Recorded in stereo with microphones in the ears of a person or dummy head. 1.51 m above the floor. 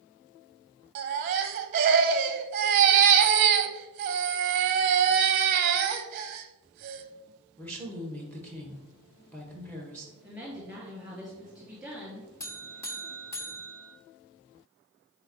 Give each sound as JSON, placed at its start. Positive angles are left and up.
{"t": 0.9, "sound": "a baby crying", "side_deg": -35, "distance_m": 0.7}
{"t": 7.6, "sound": "a woman speaking", "side_deg": 10, "distance_m": 2.0}
{"t": 10.2, "sound": "a woman speaking", "side_deg": -5, "distance_m": 2.5}
{"t": 12.4, "sound": "a buzzer", "side_deg": 15, "distance_m": 1.2}